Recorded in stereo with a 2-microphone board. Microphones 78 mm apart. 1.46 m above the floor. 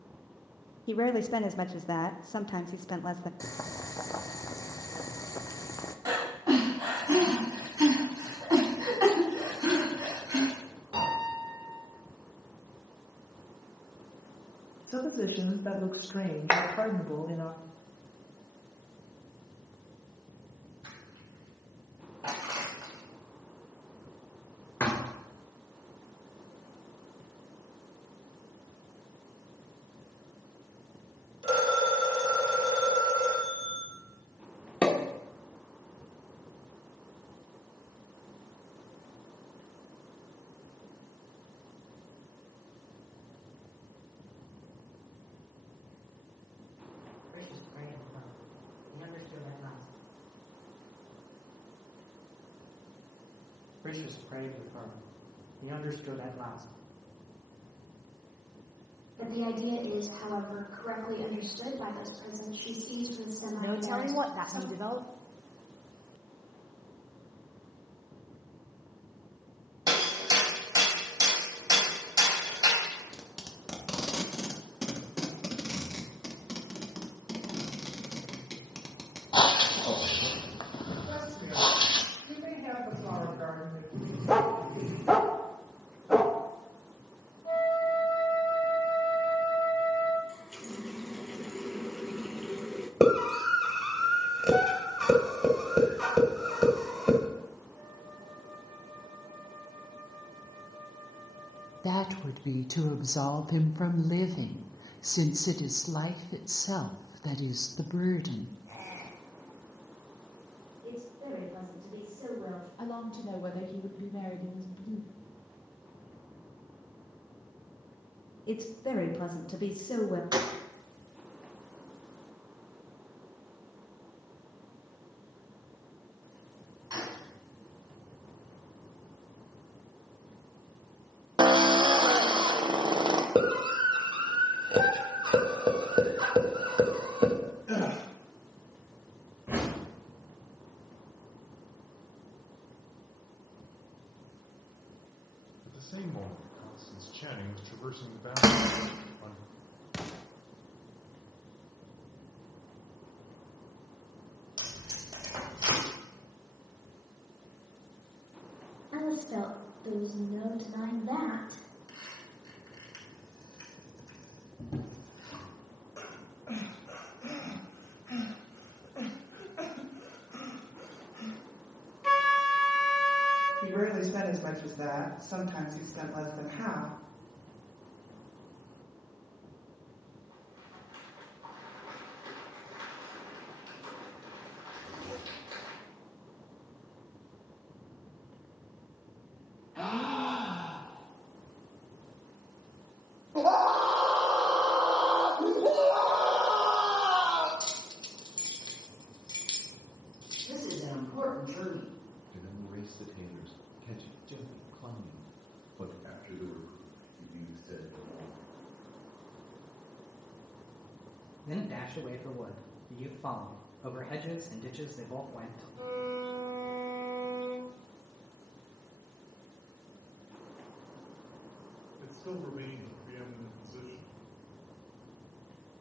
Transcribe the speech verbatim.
He rarely spent as much as that. Sometimes he spent less than... Suppositions that look strange are pardonable in our... Precious prayed with her. He understood at last. But the idea is, however, correctly understood by this person, she sees with semi. No telling what that may develop. That would be to absolve him from living, since it is life itself that is the burden. It's very pleasant to be so well. I long to know whether he would be married in his blue. It's very pleasant to be so well. Same moment, Constance Channing was traversing the bathroom on Alice felt there was no denying that. He rarely spent as much as that. Sometimes he spent less than half. This is an important journey. Embrace the tailors, catch it gently climbing. But after the reproof, you said no more. Then it dashed away for wood, the youth following. Over hedges and ditches they both went. It still remained a preeminent position.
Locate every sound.
0.9 s a woman speaking: 60° left (ahead or behind), 0.5 m
3.4 s boiling: 45° left (ahead or behind), 0.6 m
6.0 s breathing: 50° right (ahead or behind), 3 m
10.9 s a piano: 75° right (ahead or behind), 5 m
14.9 s a woman speaking: 25° left (ahead or behind), 1.5 m
16.5 s a clap: 20° right (ahead or behind), 1.6 m
20.8 s crushing: 80° right, 3 m
24.8 s a thud: 25° left (ahead or behind), 2 m
31.4 s a phone ringing: 65° right (ahead or behind), 2 m
34.8 s a pop: 15° left (ahead or behind), 1.4 m
47.3 s a man speaking: 75° right (ahead or behind), 3.5 m
53.8 s a man speaking: 55° right (ahead or behind), 1.7 m
59.2 s a woman speaking: 80° right, 4.5 m
63.6 s a woman speaking: 40° right (ahead or behind), 0.8 m
69.9 s hammering: 60° right (ahead or behind), 3 m
73.0 s tape being pulled: centre (ahead or behind), 1.1 m
79.3 s breathing: 65° left (ahead or behind), 0.7 m
81.0 s a woman speaking: 70° right (ahead or behind), 4.5 m
82.9 s writing: 80° right, 3.5 m
84.3 s a dog barking: 5° right (ahead or behind), 0.9 m
87.5 s a flute: 70° left (ahead or behind), 0.9 m
90.3 s a running tap: centre (ahead or behind), 0.6 m
93.0 s a scream: 5° right (ahead or behind), 1.6 m
97.7 s a flute: 80° right, 4 m
101.8 s a woman speaking: 50° left (ahead or behind), 0.6 m
108.7 s a squeak: 45° right (ahead or behind), 2.5 m
110.8 s a woman speaking: 80° right, 5.5 m
112.8 s a woman speaking: 70° left (ahead or behind), 2.0 m
118.5 s a woman speaking: 65° left (ahead or behind), 1.5 m
120.3 s a gunshot: 60° right (ahead or behind), 0.7 m
126.9 s a gunshot: 65° right (ahead or behind), 3.5 m
131.4 s a drill: 65° right (ahead or behind), 0.6 m
133.3 s a scream: 75° right (ahead or behind), 1.5 m
137.7 s a gasp: 45° left (ahead or behind), 2 m
139.5 s a whoosh: 30° right (ahead or behind), 1.6 m
145.7 s a man speaking: 65° left (ahead or behind), 1.1 m
148.4 s a door slam: 45° right (ahead or behind), 0.8 m
149.9 s an explosion: 5° left (ahead or behind), 0.7 m
154.6 s tape being pulled: 80° right, 4.5 m
158.9 s a woman speaking: 80° right, 1.8 m
161.9 s a squeak: 55° left (ahead or behind), 2 m
164.6 s footsteps: 55° left (ahead or behind), 3 m
166.0 s breathing: 35° left (ahead or behind), 1.4 m
172.0 s a flute: centre (ahead or behind), 1.1 m
173.6 s a woman speaking: 55° right (ahead or behind), 2.5 m
180.3 s a rattle: 75° right (ahead or behind), 5 m
184.7 s a zipper: 65° right (ahead or behind), 2.5 m
189.8 s a gasp: 10° left (ahead or behind), 1.0 m
193.3 s a scream: 30° right (ahead or behind), 0.9 m
197.6 s keys jangling: 60° left (ahead or behind), 1.0 m
200.4 s a woman speaking: 70° right (ahead or behind), 4 m
202.3 s a man speaking: 75° right (ahead or behind), 1.3 m
206.0 s a man speaking: 65° right (ahead or behind), 3 m
211.4 s a man speaking: 25° left (ahead or behind), 1.2 m
215.8 s a violin: 80° right, 5.5 m
222.0 s a man speaking: 35° right (ahead or behind), 1.8 m